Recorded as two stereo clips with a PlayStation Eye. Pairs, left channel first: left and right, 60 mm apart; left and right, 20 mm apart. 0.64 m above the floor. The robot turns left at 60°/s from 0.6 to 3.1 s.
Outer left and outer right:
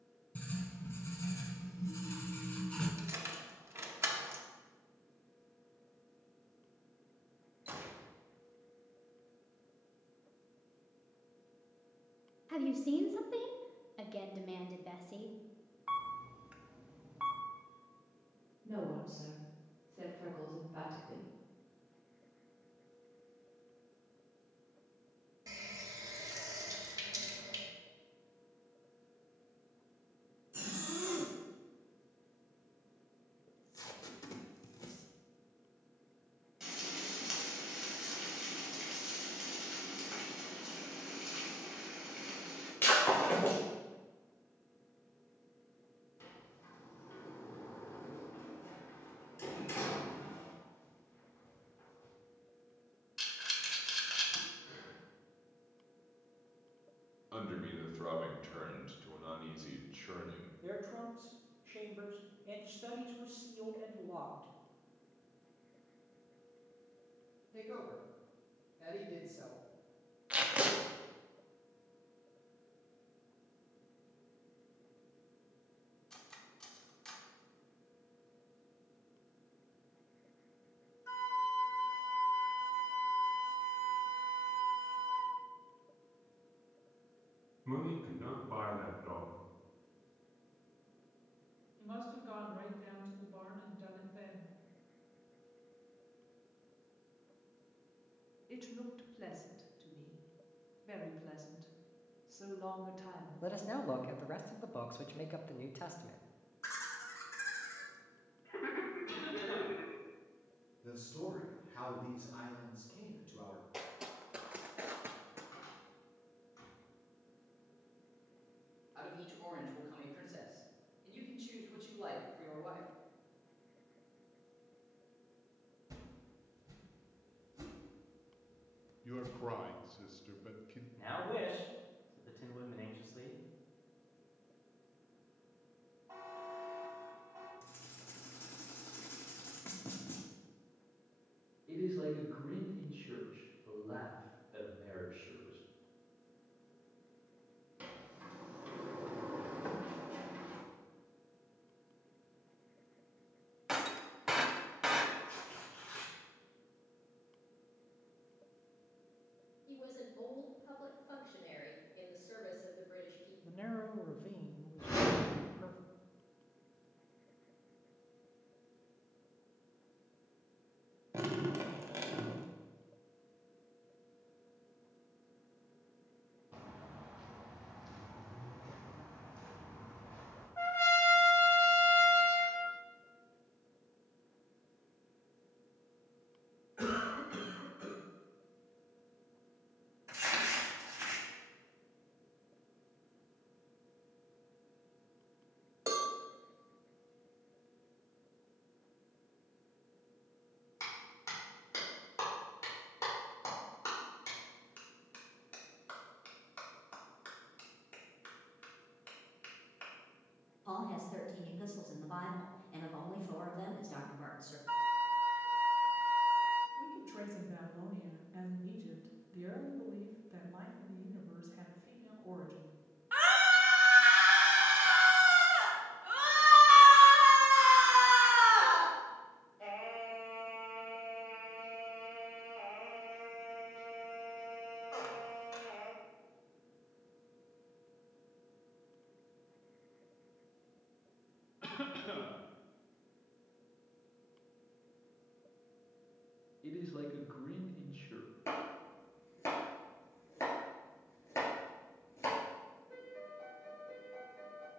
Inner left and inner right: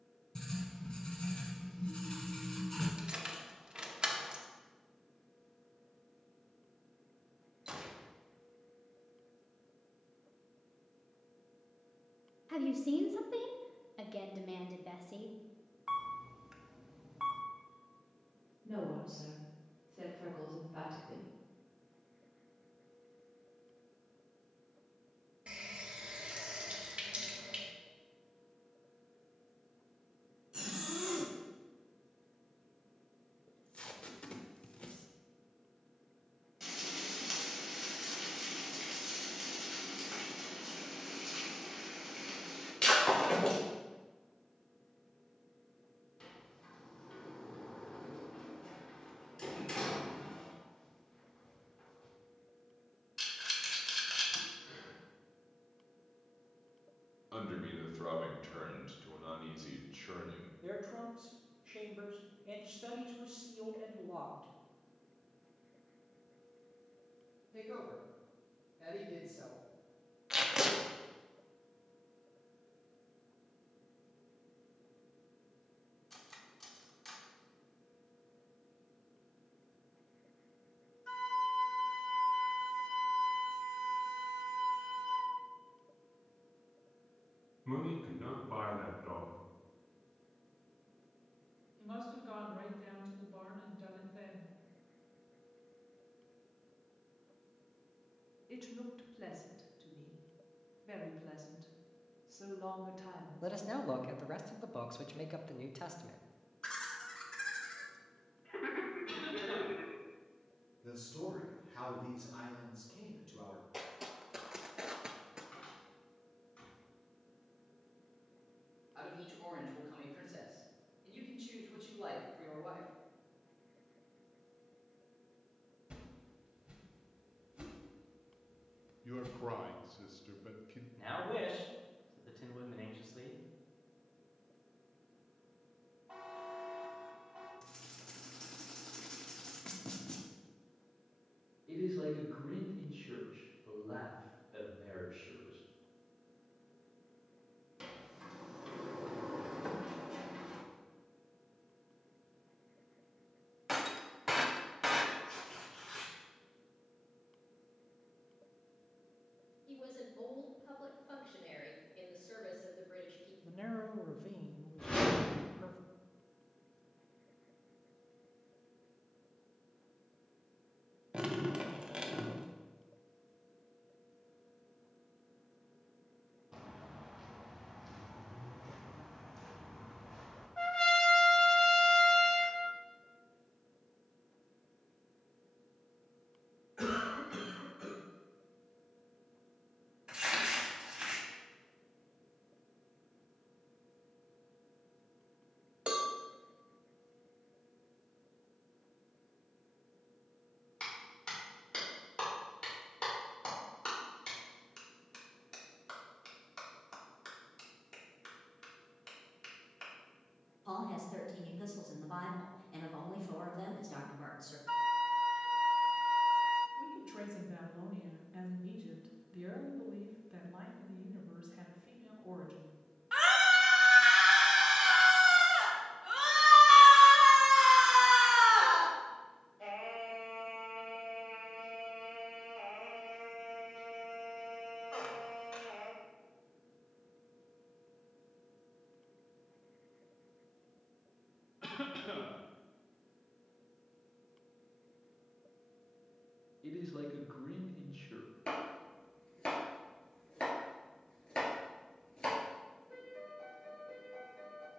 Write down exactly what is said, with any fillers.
Have you seen something? Again demanded Bessie. No one, sir, said Freckles emphatically. Under me the throbbing turned to an uneasy churning. Their trunks, chambers, and studies were sealed and locked. Take over. Eddie did so. Money could not buy that dog. He must have gone right down to the barn and done it then. It looked pleasant to me. Very pleasant. So long a time ago. Let us now look at the rest of the books which make up the New Testament. The story of how these islands came into our... Out of each orange will come a princess, and you can choose which you like for your wife. You are crying, sister, but can... Now wish, said the Tin Woodman anxiously. It is like a grin in church, a laugh at a marriage service. He was an old public functionary in the service of the British people. The narrow ravine was perfect. Paul has thirteen epistles in the Bible, and of only four of them is Doctor Barton certain. We can trace in Babylonia, as in Egypt, the early belief that life in the universe had a female origin. It is like a grin in church.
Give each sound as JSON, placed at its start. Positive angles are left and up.
{"t": 0.3, "sound": "writing", "azimuth_deg": 150, "distance_m": 1.0}
{"t": 3.0, "sound": "keys jangling", "side_deg": -50, "distance_m": 0.7}
{"t": 7.7, "sound": "a gunshot", "side_deg": -35, "distance_m": 0.6}
{"t": 12.5, "sound": "a woman speaking", "side_deg": 0, "distance_m": 0.5}
{"t": 15.9, "sound": "a camera shutter", "side_deg": -20, "distance_m": 0.7}
{"t": 18.6, "sound": "a woman speaking", "side_deg": -35, "distance_m": 1.9}
{"t": 25.5, "sound": "a running tap", "side_deg": -80, "distance_m": 0.9}
{"t": 30.5, "sound": "a zipper", "side_deg": -35, "distance_m": 2.5}
{"t": 33.5, "sound": "tape being pulled", "side_deg": 85, "distance_m": 0.7}
{"t": 36.6, "sound": "frying", "side_deg": -5, "distance_m": 1.9}
{"t": 42.8, "sound": "breaking glass", "side_deg": 40, "distance_m": 1.7}
{"t": 46.2, "sound": "a sliding door", "side_deg": 45, "distance_m": 0.9}
{"t": 53.2, "sound": "breathing", "side_deg": 0, "distance_m": 1.1}
{"t": 54.6, "sound": "breathing", "side_deg": 65, "distance_m": 3.0}
{"t": 57.3, "sound": "a man speaking", "side_deg": -15, "distance_m": 1.3}
{"t": 60.6, "sound": "a man speaking", "side_deg": -40, "distance_m": 1.1}
{"t": 67.5, "sound": "a woman speaking", "side_deg": 10, "distance_m": 3.0}
{"t": 70.3, "sound": "tape being pulled", "side_deg": -20, "distance_m": 0.6}
{"t": 76.1, "sound": "cutlery clinking", "side_deg": 10, "distance_m": 0.8}
{"t": 81.1, "sound": "a flute", "side_deg": 45, "distance_m": 0.9}
{"t": 87.7, "sound": "a man speaking", "side_deg": -40, "distance_m": 2.5}
{"t": 91.8, "sound": "a woman speaking", "side_deg": -30, "distance_m": 3.0}
{"t": 98.5, "sound": "a woman speaking", "side_deg": 0, "distance_m": 1.0}
{"t": 103.4, "sound": "a man speaking", "side_deg": 30, "distance_m": 0.6}
{"t": 106.6, "sound": "laughter", "side_deg": 50, "distance_m": 1.3}
{"t": 109.1, "sound": "a cough", "side_deg": 65, "distance_m": 2.0}
{"t": 110.8, "sound": "a man speaking", "side_deg": 30, "distance_m": 2.0}
{"t": 113.7, "sound": "footsteps", "side_deg": -5, "distance_m": 0.9}
{"t": 115.5, "sound": "a cupboard door", "side_deg": 85, "distance_m": 2.5}
{"t": 119.0, "sound": "a man speaking", "side_deg": -5, "distance_m": 2.0}
{"t": 125.9, "sound": "a whoosh", "side_deg": -80, "distance_m": 1.0}
{"t": 129.0, "sound": "a man speaking", "side_deg": 10, "distance_m": 0.6}
{"t": 131.0, "sound": "a man speaking", "side_deg": 40, "distance_m": 1.3}
{"t": 136.1, "sound": "a buzzer", "side_deg": -50, "distance_m": 1.0}
{"t": 137.6, "sound": "writing", "side_deg": 40, "distance_m": 0.8}
{"t": 141.7, "sound": "a man speaking", "side_deg": -25, "distance_m": 2.5}
{"t": 147.8, "sound": "a sliding door", "side_deg": -25, "distance_m": 0.7}
{"t": 149.6, "sound": "knocking", "side_deg": 35, "distance_m": 1.2}
{"t": 153.7, "sound": "breaking glass", "side_deg": -5, "distance_m": 0.6}
{"t": 155.2, "sound": "tearing paper", "side_deg": 25, "distance_m": 2.0}
{"t": 159.7, "sound": "a woman speaking", "side_deg": 70, "distance_m": 2.0}
{"t": 163.4, "sound": "a man speaking", "side_deg": 20, "distance_m": 0.6}
{"t": 164.8, "sound": "a whoosh", "side_deg": 90, "distance_m": 3.0}
{"t": 171.1, "sound": "dripping", "side_deg": -50, "distance_m": 0.6}
{"t": 176.5, "sound": "footsteps", "side_deg": -30, "distance_m": 1.3}
{"t": 180.6, "sound": "a trumpet", "side_deg": 40, "distance_m": 0.6}
{"t": 186.8, "sound": "a cough", "side_deg": -25, "distance_m": 3.0}
{"t": 190.1, "sound": "crumpling", "side_deg": -50, "distance_m": 1.6}
{"t": 195.9, "sound": "a cowbell", "side_deg": -55, "distance_m": 0.7}
{"t": 200.8, "sound": "a clap", "side_deg": 55, "distance_m": 2.0}
{"t": 204.8, "sound": "a clap", "side_deg": 30, "distance_m": 1.5}
{"t": 210.7, "sound": "a woman speaking", "side_deg": 20, "distance_m": 1.8}
{"t": 214.7, "sound": "a flute", "side_deg": -35, "distance_m": 0.5}
{"t": 216.8, "sound": "a woman speaking", "side_deg": -55, "distance_m": 1.3}
{"t": 223.1, "sound": "a scream", "side_deg": -35, "distance_m": 1.5}
{"t": 229.6, "sound": "singing", "side_deg": 15, "distance_m": 3.0}
{"t": 234.9, "sound": "a squeak", "side_deg": 65, "distance_m": 0.6}
{"t": 241.6, "sound": "a cough", "side_deg": 20, "distance_m": 0.8}
{"t": 246.6, "sound": "a man speaking", "side_deg": 15, "distance_m": 1.0}
{"t": 248.5, "sound": "chopping", "side_deg": 50, "distance_m": 2.0}
{"t": 252.9, "sound": "a piano", "side_deg": -10, "distance_m": 2.0}